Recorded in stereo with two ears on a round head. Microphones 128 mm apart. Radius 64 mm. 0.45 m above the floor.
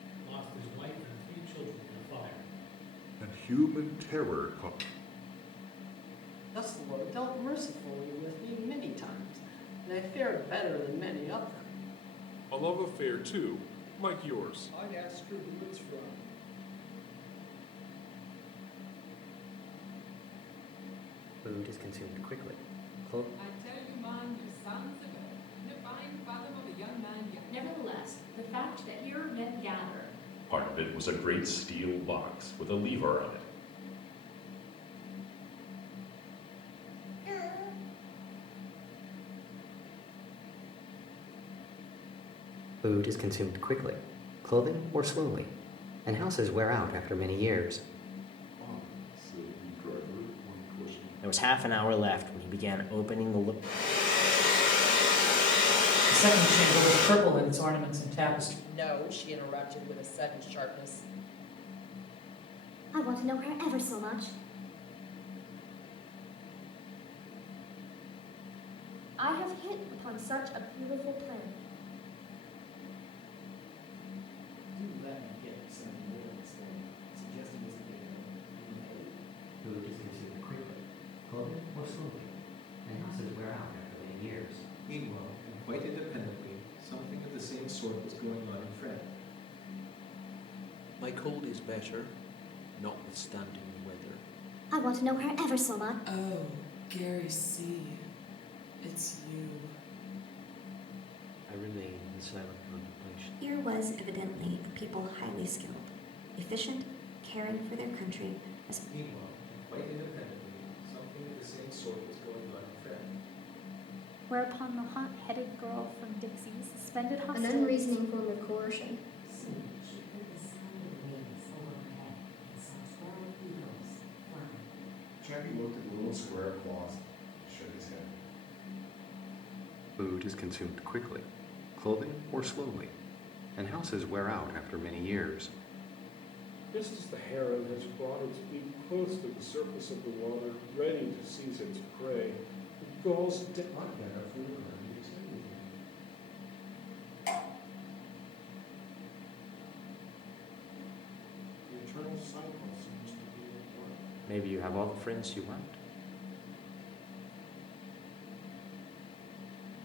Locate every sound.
0.2 s a man speaking: 70° left (ahead or behind), 6 m
3.2 s a man speaking: 15° right (ahead or behind), 0.9 m
4.8 s a snare drum: 55° left (ahead or behind), 3 m
6.5 s a man speaking: 5° left (ahead or behind), 2.5 m
12.5 s a man speaking: 40° left (ahead or behind), 0.9 m
14.7 s a woman speaking: 55° left (ahead or behind), 2 m
21.4 s a man speaking: 25° right (ahead or behind), 1.0 m
23.4 s a woman speaking: 35° left (ahead or behind), 4 m
27.5 s a woman speaking: 45° left (ahead or behind), 4.5 m
30.5 s a man speaking: 35° left (ahead or behind), 1.4 m
37.2 s a child speaking: 65° left (ahead or behind), 2.0 m
42.8 s a man speaking: 25° right (ahead or behind), 0.8 m
48.6 s a man speaking: 35° left (ahead or behind), 3.5 m
51.2 s a man speaking: 20° left (ahead or behind), 0.8 m
53.6 s a hair dryer: 65° left (ahead or behind), 5.5 m
56.1 s a man speaking: 20° left (ahead or behind), 2.5 m
58.6 s a woman speaking: 45° left (ahead or behind), 1.6 m
62.9 s a woman speaking: 15° right (ahead or behind), 1.0 m
69.2 s a woman speaking: 25° right (ahead or behind), 1.1 m
74.8 s a man speaking: 60° left (ahead or behind), 4.5 m
79.6 s a man speaking: 15° left (ahead or behind), 4 m
84.9 s a man speaking: 50° left (ahead or behind), 5 m
91.0 s a man speaking: 40° left (ahead or behind), 1.1 m
94.7 s a woman speaking: centre (ahead or behind), 1.2 m
96.0 s a woman speaking: 50° left (ahead or behind), 2.5 m
101.5 s a man speaking: 10° right (ahead or behind), 0.8 m
103.4 s a woman speaking: 40° right (ahead or behind), 1.0 m
108.9 s a man speaking: 35° left (ahead or behind), 5.5 m
114.3 s a woman speaking: 15° right (ahead or behind), 0.8 m
117.3 s a woman speaking: 20° left (ahead or behind), 2.0 m
119.2 s a woman speaking: 25° left (ahead or behind), 2.5 m
125.2 s a man speaking: 55° left (ahead or behind), 5.5 m
130.0 s a man speaking: 5° right (ahead or behind), 0.7 m
136.7 s a man speaking: 25° left (ahead or behind), 1.2 m
143.7 s a man speaking: 50° left (ahead or behind), 1.9 m
147.3 s dripping: 70° left (ahead or behind), 3 m
151.7 s a man speaking: 45° left (ahead or behind), 4 m
154.3 s a man speaking: 5° right (ahead or behind), 0.7 m